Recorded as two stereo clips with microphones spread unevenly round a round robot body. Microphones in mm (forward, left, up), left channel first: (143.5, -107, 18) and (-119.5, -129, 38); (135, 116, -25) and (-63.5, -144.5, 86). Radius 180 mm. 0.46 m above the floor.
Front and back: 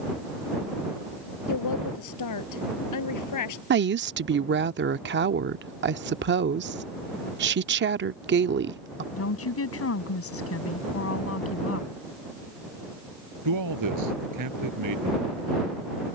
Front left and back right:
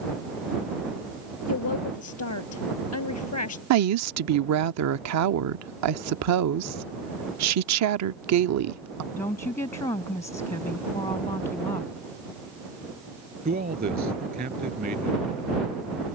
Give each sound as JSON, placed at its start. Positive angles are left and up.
{"t": 1.5, "sound": "a woman speaking", "azimuth_deg": 10}
{"t": 3.7, "sound": "a woman speaking", "azimuth_deg": -170}
{"t": 9.1, "sound": "a woman speaking", "azimuth_deg": -25}
{"t": 13.4, "sound": "a man speaking", "azimuth_deg": 165}